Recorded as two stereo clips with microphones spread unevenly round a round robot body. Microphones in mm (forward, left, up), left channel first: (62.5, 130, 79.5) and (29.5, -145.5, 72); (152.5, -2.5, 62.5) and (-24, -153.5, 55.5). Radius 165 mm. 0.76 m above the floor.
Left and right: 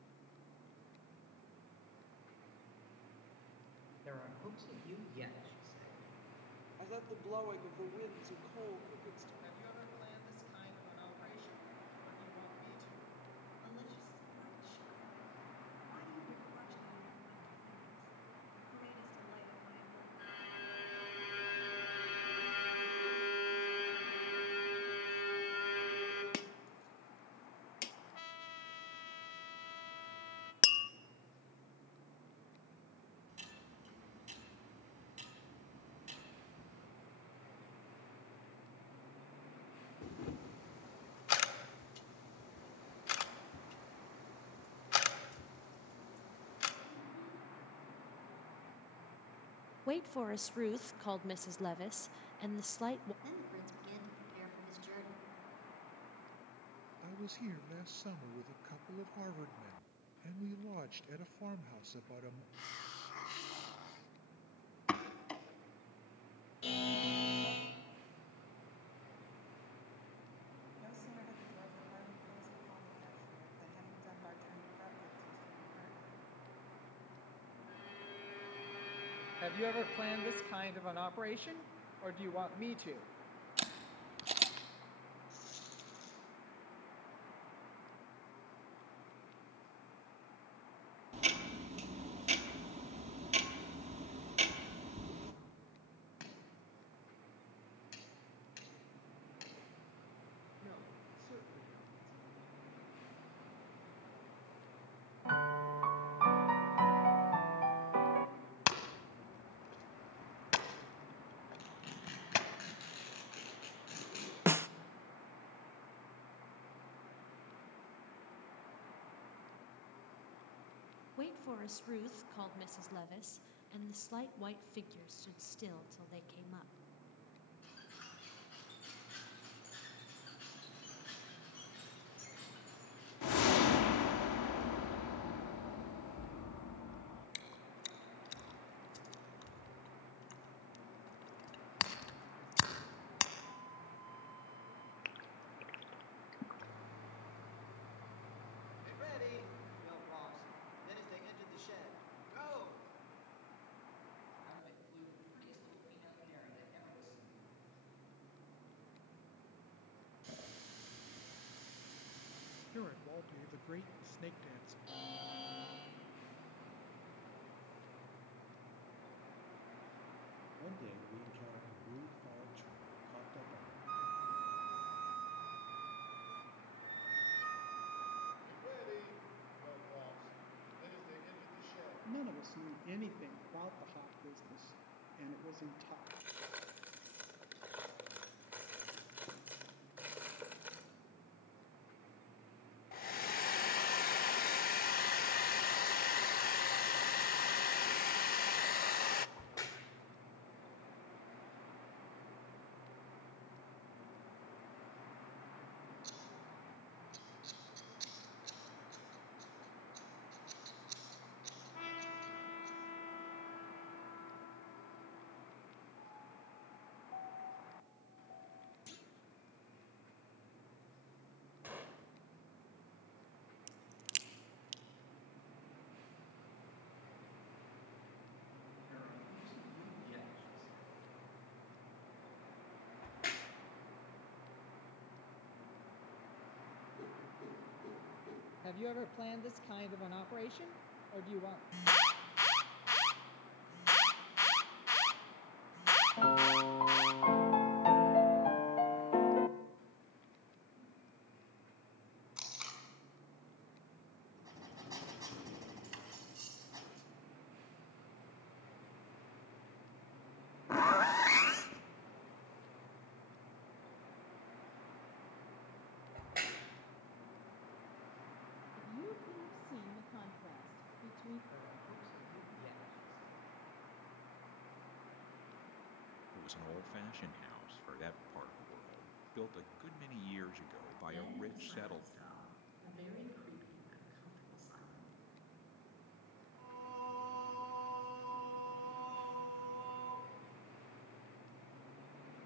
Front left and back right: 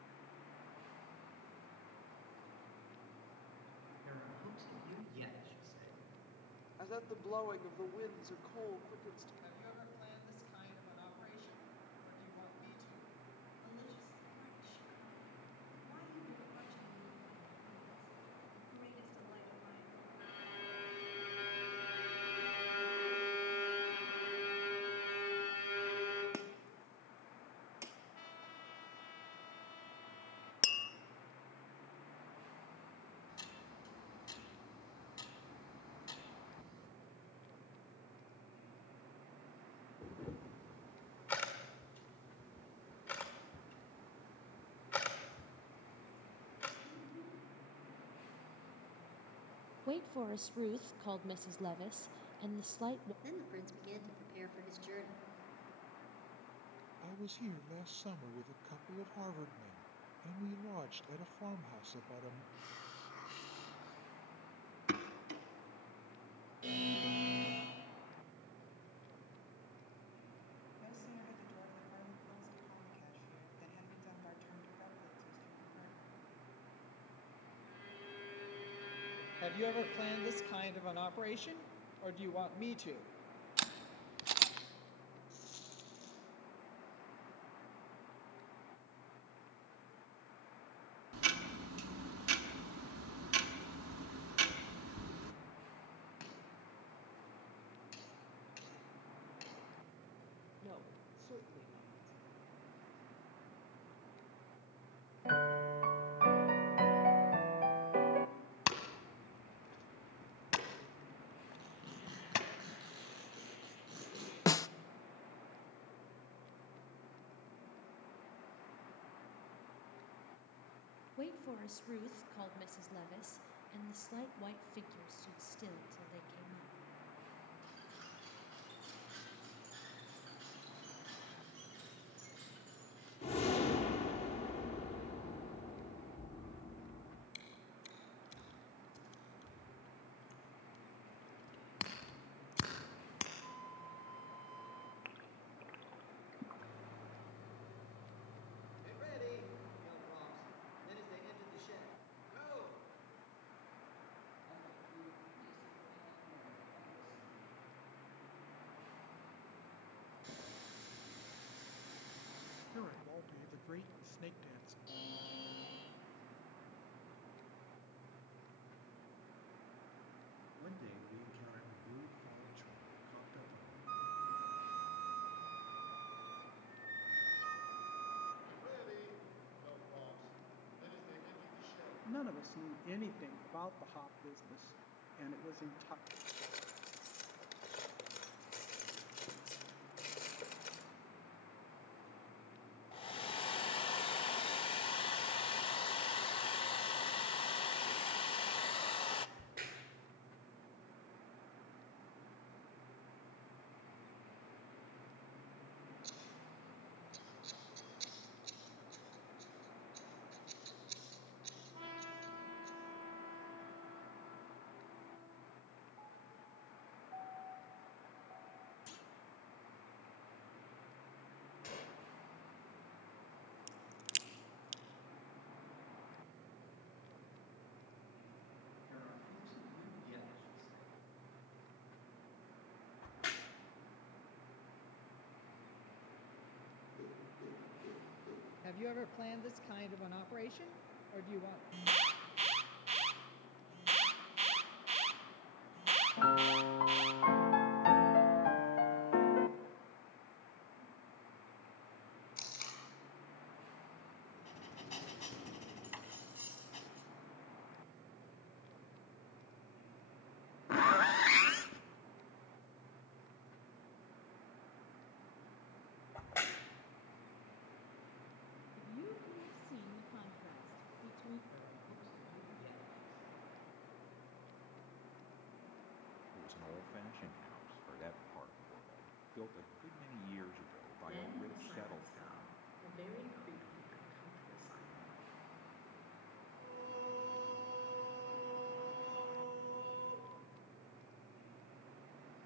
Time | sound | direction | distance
4.0 | a man speaking | 175° left | 3.5 m
6.8 | a woman speaking | 30° right | 1.7 m
9.4 | a woman speaking | 40° left | 4.5 m
13.6 | a woman speaking | 60° left | 5 m
20.2 | a violin | 40° left | 7 m
26.3 | chopping | 140° left | 0.8 m
28.1 | a trumpet | 105° left | 0.8 m
30.6 | tapping | 80° left | 0.6 m
33.3 | ticking | 30° right | 4 m
40.0 | a camera shutter | 125° left | 1.2 m
46.8 | a child speaking | 110° left | 4 m
49.9 | a woman speaking | 175° left | 0.5 m
53.2 | a woman speaking | 95° right | 3 m
57.0 | a man speaking | 105° right | 0.7 m
62.5 | a hiss | 85° left | 0.7 m
64.9 | a pop | 165° left | 0.9 m
66.6 | a buzzer | 155° left | 2.5 m
70.8 | a woman speaking | 15° right | 5 m
77.7 | a violin | 165° left | 7.5 m
79.4 | a woman speaking | 15° right | 1.5 m
83.6 | a camera shutter | 170° right | 0.5 m
85.3 | a dropped coin | 55° left | 5.5 m
91.1 | ticking | 165° right | 1.3 m
96.2 | chopping | 40° left | 6.5 m
100.6 | a woman speaking | 90° right | 1.4 m
105.2 | a piano | 95° right | 0.7 m
108.7 | hammering | 65° left | 1.6 m
111.6 | tearing paper | 145° left | 5.5 m
114.5 | a snare drum | 25° right | 0.6 m
121.2 | a woman speaking | 90° left | 1.2 m
127.6 | a squeak | 165° left | 7 m
133.2 | a whoosh | 110° left | 0.8 m
137.3 | chewing | 110° left | 1.4 m
143.4 | a flute | 170° right | 0.6 m
145.1 | a gasp | 140° left | 0.6 m
146.6 | a microwave | 75° left | 3.5 m
148.8 | a man speaking | 95° left | 3.5 m
154.5 | a man speaking | 115° left | 7 m
160.2 | a running tap | 100° right | 8 m
162.7 | a man speaking | 35° left | 1.0 m
164.9 | a buzzer | 10° right | 7.5 m
170.6 | a man speaking | 160° right | 1.7 m
173.9 | a flute | 130° right | 1.3 m
178.4 | a man speaking | 25° left | 5 m
182.1 | a woman speaking | 40° right | 1.5 m
186.1 | keys jangling | 15° right | 2 m
192.9 | a hair dryer | 85° left | 0.8 m
199.4 | a crack | 160° left | 2 m
206.0 | scissors | 145° right | 2.5 m
211.7 | a trumpet | 150° left | 3 m
216.0 | a piano | 140° left | 1.7 m
218.9 | a clunk | 30° left | 1.7 m
221.6 | a gunshot | 15° right | 2 m
223.7 | a crack | 105° right | 1.0 m
228.9 | a man speaking | 45° left | 10 m
233.0 | a crack | 25° left | 2.5 m
237.0 | a whoosh | 10° left | 6.5 m
238.6 | a woman speaking | 25° left | 0.8 m
241.7 | an alarm | 160° left | 0.6 m
246.2 | a piano | 10° left | 1.1 m
250.8 | a giggle | 165° right | 4.5 m
252.4 | tape being pulled | 10° right | 7 m
254.3 | breathing | 20° right | 5.5 m
255.8 | cutlery clinking | 55° right | 3.5 m
260.7 | a zipper | straight ahead | 0.9 m
266.1 | a crack | 40° right | 3 m
268.8 | a woman speaking | 10° left | 1.4 m
271.5 | a man speaking | 60° left | 2.5 m
276.4 | a man speaking | 120° left | 0.8 m
281.0 | a woman speaking | 55° right | 10 m
286.6 | singing | 100° right | 3 m